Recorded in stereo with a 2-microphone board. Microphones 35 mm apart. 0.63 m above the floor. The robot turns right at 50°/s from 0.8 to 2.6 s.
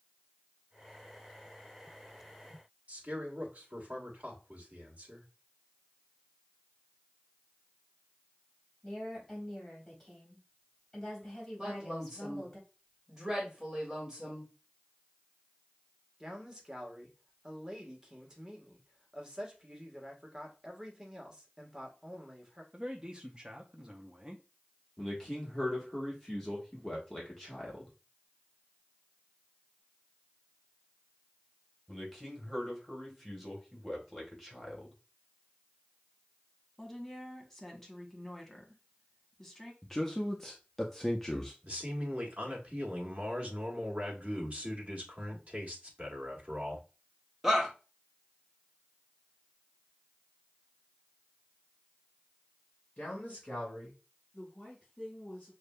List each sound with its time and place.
2.9 s a man speaking: 45° right (ahead or behind), 1.5 m
8.8 s a woman speaking: 20° left (ahead or behind), 2.5 m
11.6 s a woman speaking: 10° right (ahead or behind), 1.6 m
16.2 s a man speaking: 25° right (ahead or behind), 1.3 m
22.7 s a man speaking: 25° right (ahead or behind), 0.6 m
25.0 s a man speaking: 15° left (ahead or behind), 1.3 m
31.9 s a man speaking: 5° left (ahead or behind), 1.8 m
36.8 s a woman speaking: 5° left (ahead or behind), 1.2 m
39.8 s a man speaking: 10° left (ahead or behind), 0.6 m
41.6 s a man speaking: 45° right (ahead or behind), 1.3 m
47.4 s a shout: 10° right (ahead or behind), 1.0 m
53.0 s a man speaking: 45° left (ahead or behind), 2.5 m
54.3 s a woman speaking: 50° left (ahead or behind), 3.5 m